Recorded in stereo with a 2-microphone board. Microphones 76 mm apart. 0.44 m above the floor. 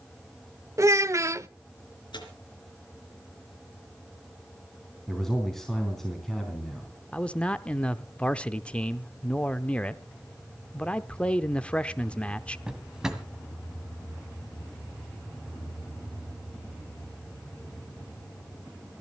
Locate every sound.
0.8 s a child speaking: 40° right (ahead or behind), 0.5 m
2.1 s tearing paper: 75° left (ahead or behind), 3 m
5.1 s a man speaking: 5° left (ahead or behind), 3.5 m
7.1 s a man speaking: 15° left (ahead or behind), 0.7 m
12.7 s a drawer: 10° right (ahead or behind), 1.7 m